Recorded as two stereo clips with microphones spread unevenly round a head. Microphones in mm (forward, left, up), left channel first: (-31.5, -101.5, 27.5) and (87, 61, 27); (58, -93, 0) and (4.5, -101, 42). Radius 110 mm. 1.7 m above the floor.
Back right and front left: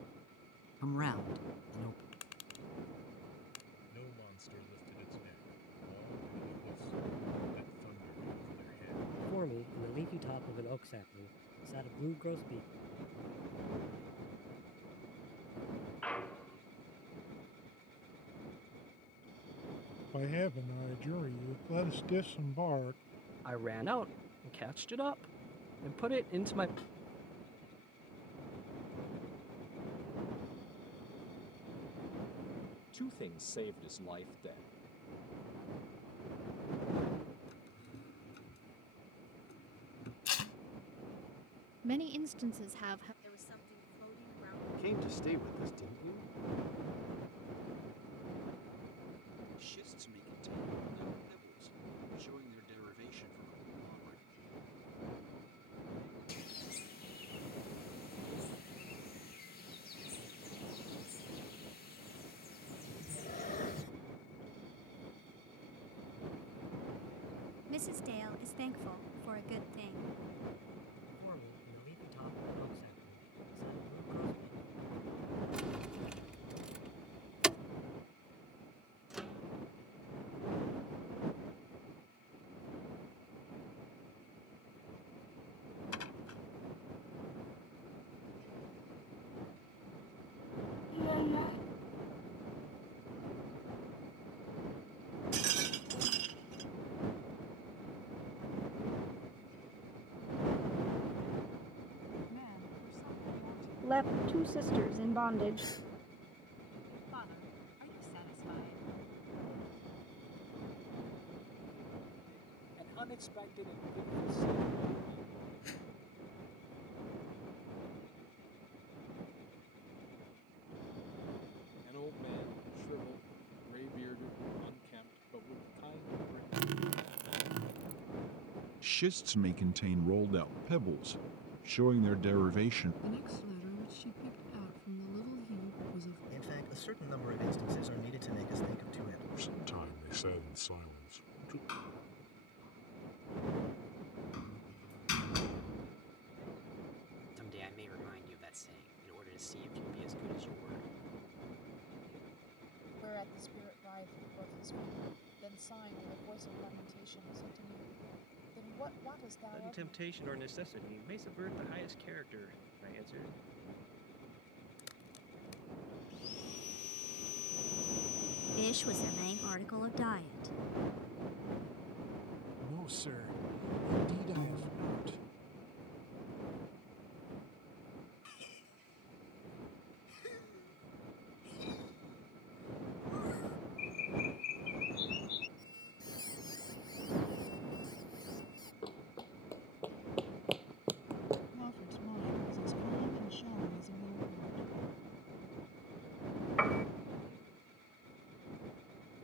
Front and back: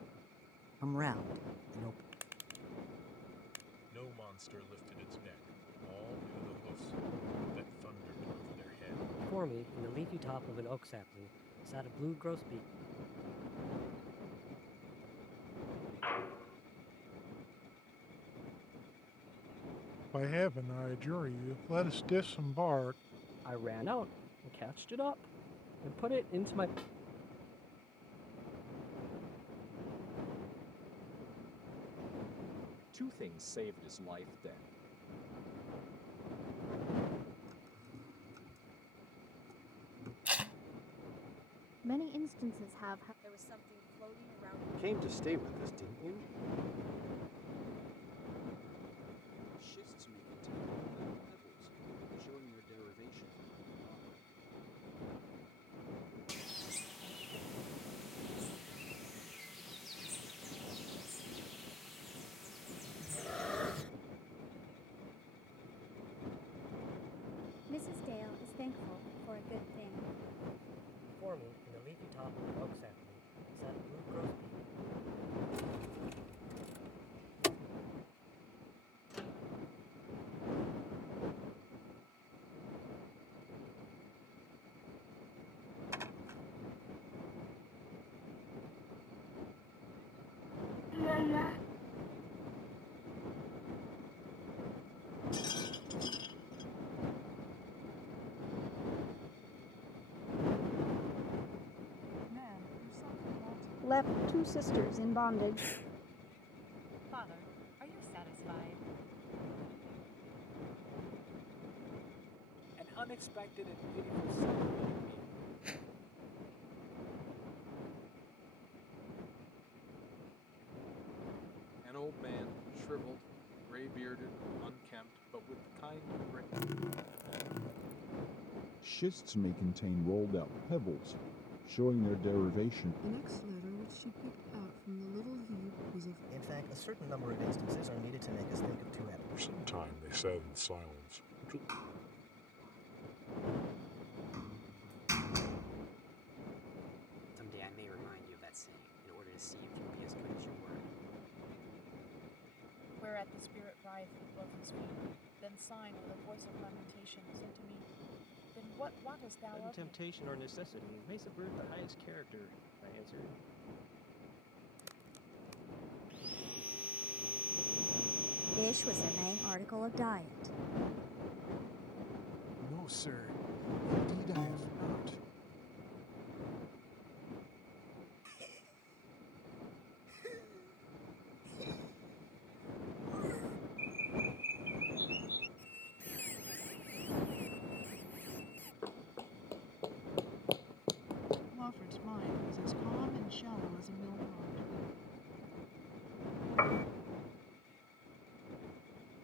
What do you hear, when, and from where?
0.8 s a man speaking: 150° right
2.1 s tapping: 135° right
3.9 s a man speaking: 85° right
9.2 s a man speaking: 165° right
16.0 s a clunk: 40° right
20.1 s a man speaking: 70° right
23.4 s a man speaking: 135° left
26.8 s a snare drum: 110° right
32.9 s a man speaking: 165° left
37.5 s a drawer: 175° right
40.2 s tape being pulled: 145° right
41.8 s a woman speaking: 115° left
43.2 s a woman speaking: 165° right
44.7 s a man speaking: 140° right
49.6 s a man speaking: 50° left
56.3 s a bird: 80° right
62.8 s a cat meowing: 75° right
67.7 s a woman speaking: 75° left
71.1 s a man speaking: 135° right
75.5 s keys jangling: 140° left
79.1 s a microwave: 140° left
85.9 s dishes clattering: 155° right
90.9 s a child speaking: 60° right
95.3 s a rattle: 75° left
102.3 s a woman speaking: 145° right
103.8 s a woman speaking: 30° right
105.6 s breathing: 55° right
107.1 s a woman speaking: 120° right
112.8 s a man speaking: 55° right
115.6 s a whoosh: 105° right
121.8 s a man speaking: 70° right
126.5 s dripping: 40° left
128.8 s a man speaking: 80° left
133.0 s a woman speaking: 155° right
136.3 s a man speaking: 165° right
139.3 s a man speaking: 125° right
141.7 s a door slam: 160° right
147.4 s a man speaking: 35° right
153.0 s a woman speaking: 55° right
159.5 s a man speaking: 20° left
164.8 s a crack: 170° right
166.1 s sawing: 120° right
168.6 s a woman speaking: 160° right
172.6 s a man speaking: 10° right
174.3 s a piano: 110° right
178.2 s a gasp: 155° right
183.8 s a bird: 145° right
185.6 s a squeak: 55° right
188.8 s running footsteps: 70° right; by 191.4 s 5° right
191.5 s a woman speaking: 70° right
196.6 s a piano: 40° right